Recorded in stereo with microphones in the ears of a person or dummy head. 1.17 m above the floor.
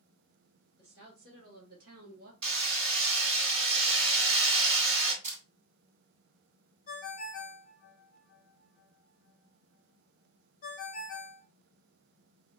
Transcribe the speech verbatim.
The stout citadel of the town, what?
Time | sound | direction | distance
0.8 | a woman speaking | 45° right (ahead or behind) | 1.8 m
2.4 | hammering | 40° right (ahead or behind) | 2.5 m
5.2 | a camera shutter | 50° right (ahead or behind) | 2.5 m
6.9 | a ringtone | 45° left (ahead or behind) | 1.0 m